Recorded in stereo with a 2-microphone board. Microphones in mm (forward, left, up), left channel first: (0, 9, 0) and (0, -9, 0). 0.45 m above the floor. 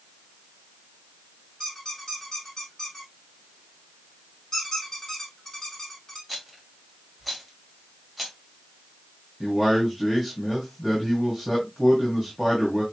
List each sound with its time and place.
1.6 s a squeak: 30° left (ahead or behind), 3 m
6.3 s a rattle: centre (ahead or behind), 1.9 m
9.4 s a man speaking: 5° left (ahead or behind), 2.5 m